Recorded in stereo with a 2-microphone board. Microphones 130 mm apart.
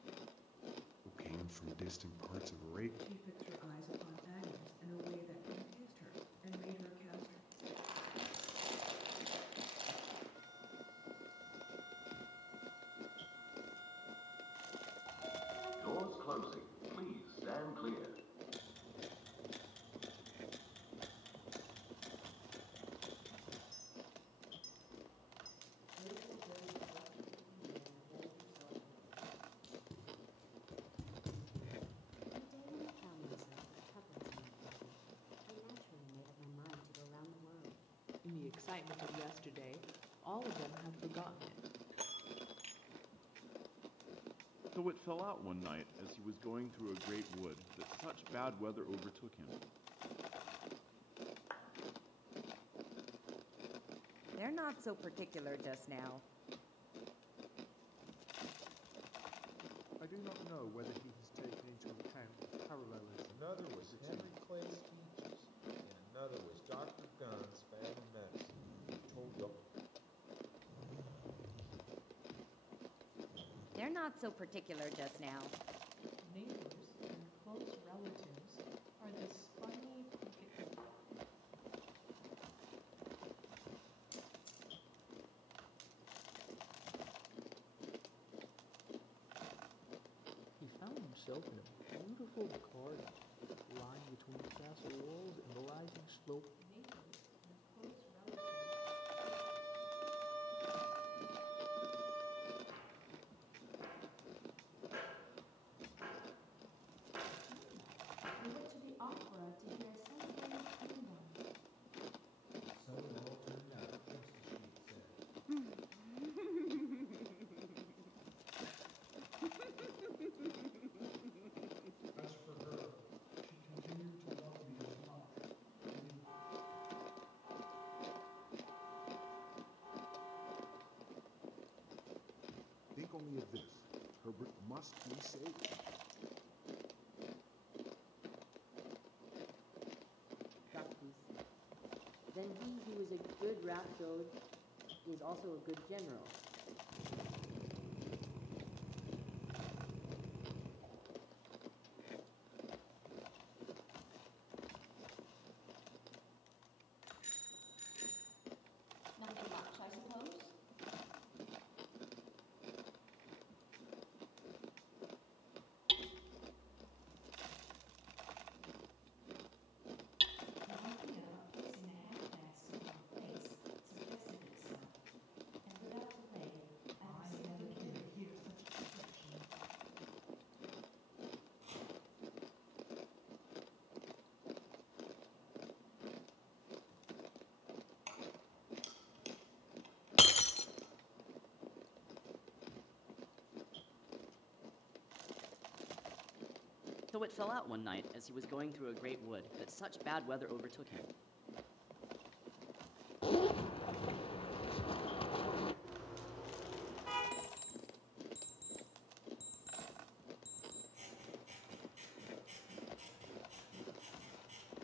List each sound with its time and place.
1.1 s a man speaking: centre (ahead or behind), 1.1 m
3.0 s a woman speaking: 10° left (ahead or behind), 7.5 m
7.5 s crumpling: 45° right (ahead or behind), 3.5 m
10.3 s a violin: 30° right (ahead or behind), 0.7 m
15.1 s a sliding door: 15° left (ahead or behind), 2.5 m
18.5 s ticking: 5° left (ahead or behind), 5.5 m
23.7 s a clink: 30° left (ahead or behind), 4.5 m
26.0 s a woman speaking: 35° right (ahead or behind), 7 m
29.6 s tape being pulled: 5° right (ahead or behind), 5 m
32.3 s a woman speaking: 25° left (ahead or behind), 1.9 m
38.2 s a woman speaking: 10° left (ahead or behind), 1.7 m
41.9 s a bell: 60° right (ahead or behind), 0.6 m
44.8 s a man speaking: 10° right (ahead or behind), 0.7 m
51.5 s a clap: 20° left (ahead or behind), 1.9 m
54.4 s a woman speaking: 25° right (ahead or behind), 0.6 m
60.0 s a man speaking: 30° left (ahead or behind), 1.2 m
63.3 s a man speaking: 35° right (ahead or behind), 1.8 m
68.5 s a zipper: 55° right (ahead or behind), 4 m
73.8 s a woman speaking: 5° right (ahead or behind), 0.7 m
76.2 s a woman speaking: 10° right (ahead or behind), 3.5 m
80.8 s a thud: 15° left (ahead or behind), 8.5 m
84.1 s a camera shutter: 45° left (ahead or behind), 2 m
90.6 s a man speaking: 35° left (ahead or behind), 1.0 m
96.6 s a woman speaking: 10° right (ahead or behind), 6.5 m
98.4 s a violin: 15° right (ahead or behind), 9 m
102.7 s footsteps: 30° right (ahead or behind), 8 m; by 108.5 s 5° right (ahead or behind), 7 m
107.5 s a woman speaking: 30° right (ahead or behind), 5 m
112.6 s a man speaking: 40° left (ahead or behind), 3 m
115.5 s laughter: 5° right (ahead or behind), 0.8 m
122.2 s a man speaking: 5° left (ahead or behind), 10 m
126.2 s a buzzer: 55° right (ahead or behind), 9 m
133.0 s a man speaking: 25° right (ahead or behind), 1.1 m
135.6 s dripping: 75° left (ahead or behind), 2.5 m
140.7 s a man speaking: 25° right (ahead or behind), 1.2 m
146.9 s a drill: 15° right (ahead or behind), 3.5 m
150.8 s a whoosh: 70° right (ahead or behind), 4 m
157.0 s a bicycle bell: 75° left (ahead or behind), 3.5 m
159.2 s a woman speaking: 45° left (ahead or behind), 4.5 m
165.9 s hammering: 50° right (ahead or behind), 0.9 m
170.7 s a woman speaking: 65° right (ahead or behind), 5 m
177.0 s a woman speaking: 25° right (ahead or behind), 5.5 m
181.6 s chopping: 65° right (ahead or behind), 6 m
188.1 s keys jangling: 70° right (ahead or behind), 2.5 m
190.2 s breaking glass: 60° left (ahead or behind), 0.8 m
197.1 s a man speaking: centre (ahead or behind), 0.8 m
203.2 s a zipper: 50° left (ahead or behind), 0.7 m
205.8 s a car horn: centre (ahead or behind), 8 m
207.3 s an alarm clock: 60° right (ahead or behind), 4 m
210.9 s scissors: 70° right (ahead or behind), 4 m